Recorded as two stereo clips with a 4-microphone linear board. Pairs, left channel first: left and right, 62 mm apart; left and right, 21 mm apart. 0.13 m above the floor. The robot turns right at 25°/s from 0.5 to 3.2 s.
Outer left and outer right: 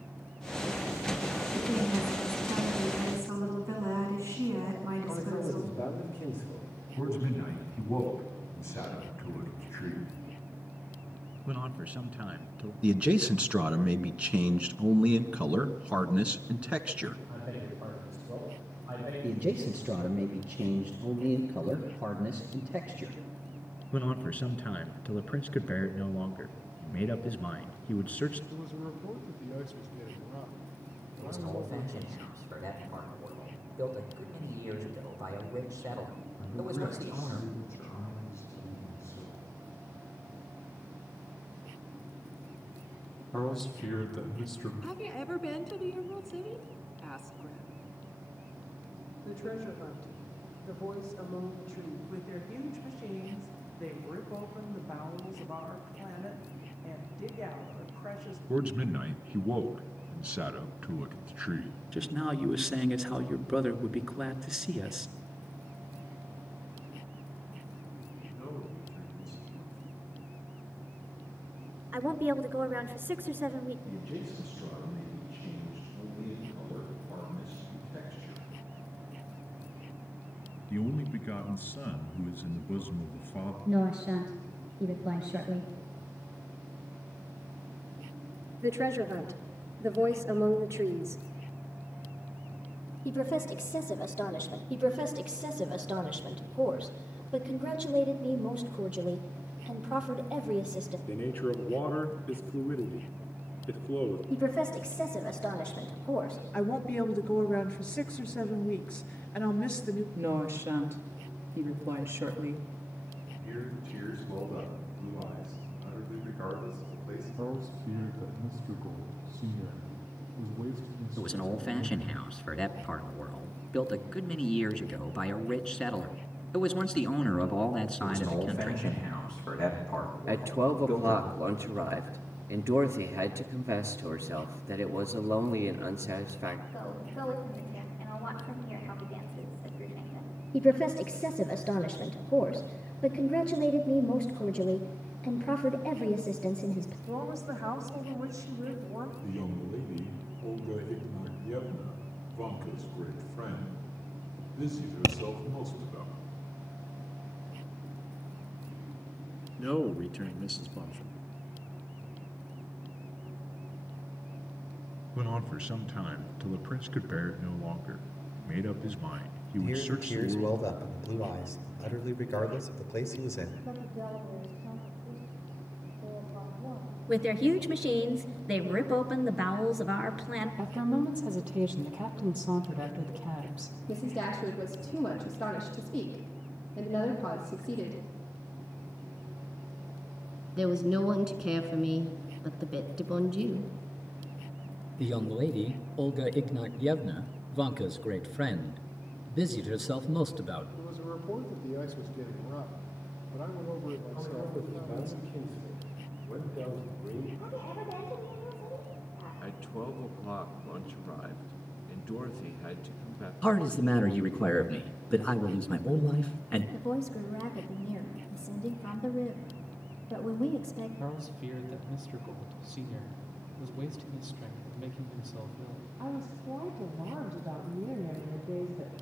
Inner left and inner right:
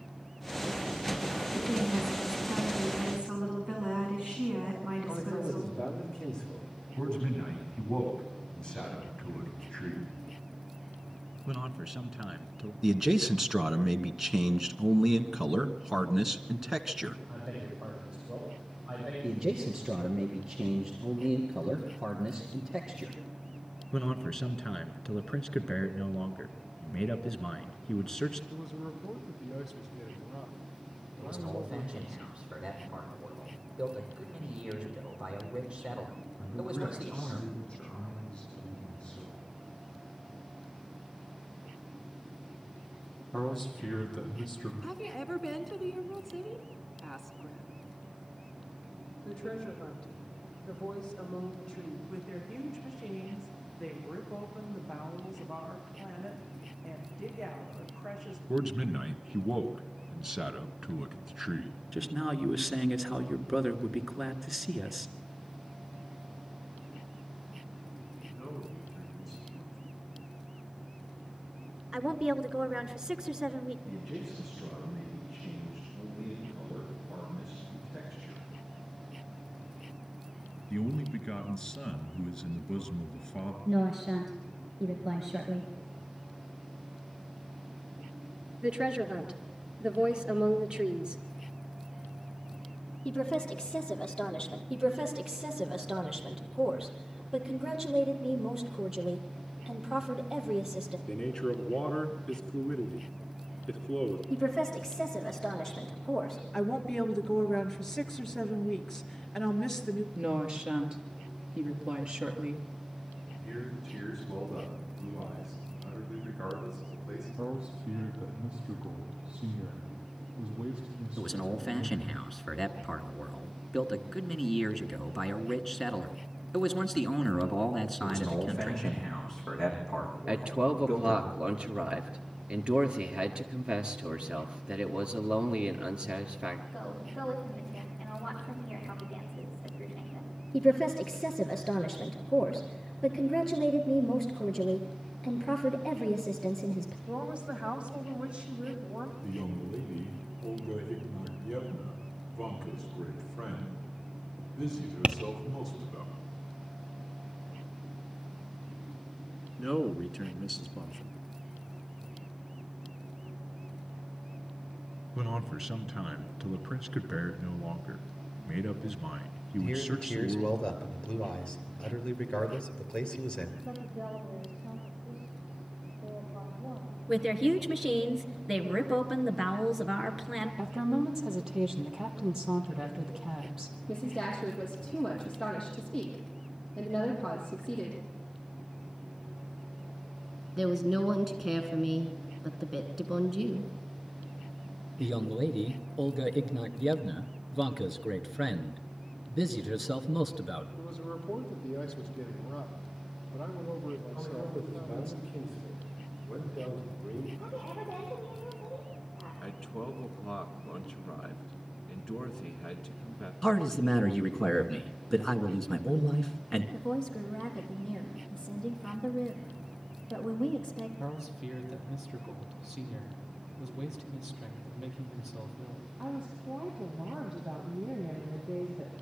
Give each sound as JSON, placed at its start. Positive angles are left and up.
{"t": 1.5, "sound": "a woman speaking", "azimuth_deg": -170, "distance_m": 10.0}
{"t": 5.1, "sound": "a man speaking", "side_deg": 25, "distance_m": 7.5}
{"t": 7.0, "sound": "a man speaking", "side_deg": 40, "distance_m": 9.5}
{"t": 11.5, "sound": "a man speaking", "side_deg": -25, "distance_m": 1.1}
{"t": 12.8, "sound": "a man speaking", "side_deg": -20, "distance_m": 1.2}
{"t": 17.3, "sound": "a man speaking", "side_deg": -45, "distance_m": 7.0}
{"t": 19.2, "sound": "a man speaking", "side_deg": -25, "distance_m": 2.0}
{"t": 23.9, "sound": "a man speaking", "side_deg": 25, "distance_m": 1.3}
{"t": 28.5, "sound": "a man speaking", "side_deg": -10, "distance_m": 3.0}
{"t": 31.2, "sound": "a man speaking", "side_deg": -45, "distance_m": 6.0}
{"t": 36.4, "sound": "a man speaking", "side_deg": 45, "distance_m": 6.0}
{"t": 43.3, "sound": "a man speaking", "side_deg": 10, "distance_m": 4.5}
{"t": 44.8, "sound": "a woman speaking", "side_deg": 5, "distance_m": 1.6}
{"t": 49.2, "sound": "a woman speaking", "side_deg": 20, "distance_m": 6.0}
{"t": 52.1, "sound": "a woman speaking", "side_deg": -5, "distance_m": 7.5}
{"t": 58.5, "sound": "a man speaking", "side_deg": -20, "distance_m": 1.4}
{"t": 61.9, "sound": "a man speaking", "side_deg": -5, "distance_m": 1.4}
{"t": 68.3, "sound": "a man speaking", "side_deg": -10, "distance_m": 6.5}
{"t": 71.9, "sound": "a woman speaking", "side_deg": -35, "distance_m": 1.4}
{"t": 73.8, "sound": "a man speaking", "side_deg": -5, "distance_m": 9.5}
{"t": 80.7, "sound": "a man speaking", "side_deg": 35, "distance_m": 1.6}
{"t": 83.7, "sound": "a woman speaking", "side_deg": -15, "distance_m": 2.5}
{"t": 88.6, "sound": "a woman speaking", "side_deg": -45, "distance_m": 2.5}
{"t": 93.0, "sound": "a woman speaking", "side_deg": 35, "distance_m": 3.5}
{"t": 94.7, "sound": "a woman speaking", "side_deg": -20, "distance_m": 4.0}
{"t": 101.1, "sound": "a man speaking", "side_deg": 30, "distance_m": 1.6}
{"t": 104.3, "sound": "a woman speaking", "side_deg": 15, "distance_m": 6.5}
{"t": 106.5, "sound": "a woman speaking", "side_deg": 20, "distance_m": 2.5}
{"t": 110.2, "sound": "a woman speaking", "side_deg": -40, "distance_m": 2.5}
{"t": 113.3, "sound": "a man speaking", "side_deg": -10, "distance_m": 7.5}
{"t": 117.4, "sound": "a man speaking", "side_deg": -40, "distance_m": 3.5}
{"t": 121.2, "sound": "a man speaking", "side_deg": 10, "distance_m": 1.4}
{"t": 128.0, "sound": "a man speaking", "side_deg": 15, "distance_m": 6.5}
{"t": 130.3, "sound": "a man speaking", "side_deg": -45, "distance_m": 2.0}
{"t": 136.7, "sound": "a woman speaking", "side_deg": 25, "distance_m": 9.5}
{"t": 140.5, "sound": "a woman speaking", "side_deg": 15, "distance_m": 2.0}
{"t": 147.1, "sound": "a woman speaking", "side_deg": -55, "distance_m": 5.5}
{"t": 149.2, "sound": "a man speaking", "side_deg": 0, "distance_m": 7.0}
{"t": 155.0, "sound": "tapping", "side_deg": -75, "distance_m": 1.1}
{"t": 159.6, "sound": "a man speaking", "side_deg": 0, "distance_m": 1.3}
{"t": 165.2, "sound": "a man speaking", "side_deg": -15, "distance_m": 1.3}
{"t": 169.6, "sound": "a man speaking", "side_deg": 45, "distance_m": 3.0}
{"t": 173.6, "sound": "a woman speaking", "side_deg": -50, "distance_m": 5.0}
{"t": 177.1, "sound": "a woman speaking", "side_deg": -10, "distance_m": 2.5}
{"t": 180.6, "sound": "a woman speaking", "side_deg": -25, "distance_m": 3.5}
{"t": 183.9, "sound": "a woman speaking", "side_deg": 20, "distance_m": 4.5}
{"t": 190.6, "sound": "a woman speaking", "side_deg": -10, "distance_m": 1.6}
{"t": 195.0, "sound": "a man speaking", "side_deg": -5, "distance_m": 1.6}
{"t": 200.8, "sound": "a man speaking", "side_deg": 30, "distance_m": 4.5}
{"t": 204.1, "sound": "a man speaking", "side_deg": 10, "distance_m": 9.5}
{"t": 207.4, "sound": "a woman speaking", "side_deg": 35, "distance_m": 6.5}
{"t": 209.4, "sound": "a man speaking", "side_deg": 20, "distance_m": 1.6}
{"t": 213.4, "sound": "a man speaking", "side_deg": 20, "distance_m": 1.6}
{"t": 216.7, "sound": "a woman speaking", "side_deg": 25, "distance_m": 4.5}
{"t": 221.0, "sound": "a man speaking", "side_deg": -15, "distance_m": 3.5}
{"t": 226.0, "sound": "a woman speaking", "side_deg": -25, "distance_m": 4.0}